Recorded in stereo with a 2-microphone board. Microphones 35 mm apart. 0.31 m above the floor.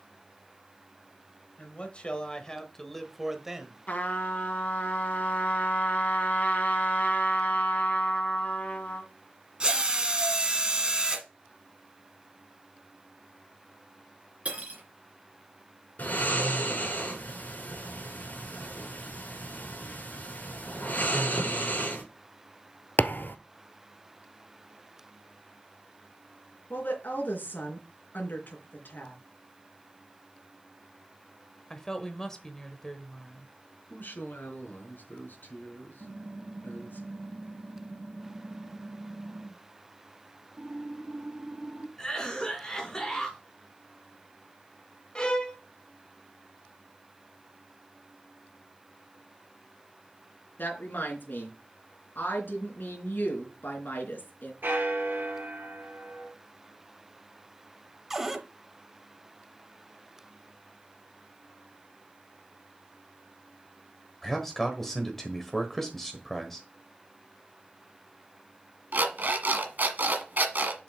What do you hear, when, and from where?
1.6 s a man speaking: 45° left (ahead or behind), 1.2 m; by 3.8 s 20° right (ahead or behind), 1.1 m
3.9 s a trumpet: 50° left (ahead or behind), 2 m
9.6 s a drill: 30° right (ahead or behind), 1.5 m
14.4 s cutlery clinking: 40° right (ahead or behind), 2.5 m
16.0 s snoring: 60° left (ahead or behind), 4 m
23.0 s a thud: 70° left (ahead or behind), 1.1 m
26.7 s a woman speaking: 70° left (ahead or behind), 3.5 m
31.7 s a woman speaking: 15° left (ahead or behind), 0.9 m
33.9 s a woman speaking: 70° left (ahead or behind), 3 m
36.0 s typing on a keyboard: 50° right (ahead or behind), 2.0 m
42.0 s a cough: 20° left (ahead or behind), 4 m
45.1 s a violin: 25° left (ahead or behind), 1.1 m
50.6 s a woman speaking: 75° left (ahead or behind), 3.5 m
54.6 s a bell: 80° right, 2.5 m
58.1 s a cupboard door: 10° right (ahead or behind), 0.9 m
64.2 s a man speaking: 5° left (ahead or behind), 1.3 m
68.9 s an alarm clock: 65° right (ahead or behind), 1.4 m